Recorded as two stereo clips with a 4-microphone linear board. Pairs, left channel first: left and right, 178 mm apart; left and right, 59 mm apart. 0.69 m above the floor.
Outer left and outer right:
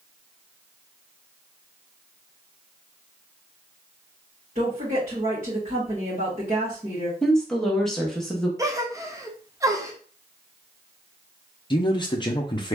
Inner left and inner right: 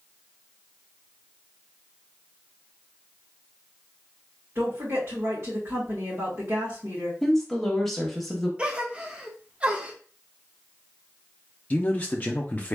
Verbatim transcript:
Don't forget to write to the company about the gas meter. Hence the lower surface of the... Do you notice the general configuration?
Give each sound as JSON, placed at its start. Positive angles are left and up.
{"t": 4.5, "sound": "a woman speaking", "side_deg": -45, "distance_m": 1.9}
{"t": 7.2, "sound": "a woman speaking", "side_deg": 5, "distance_m": 0.9}
{"t": 8.6, "sound": "a gasp", "side_deg": -20, "distance_m": 0.6}
{"t": 11.7, "sound": "a man speaking", "side_deg": 30, "distance_m": 0.6}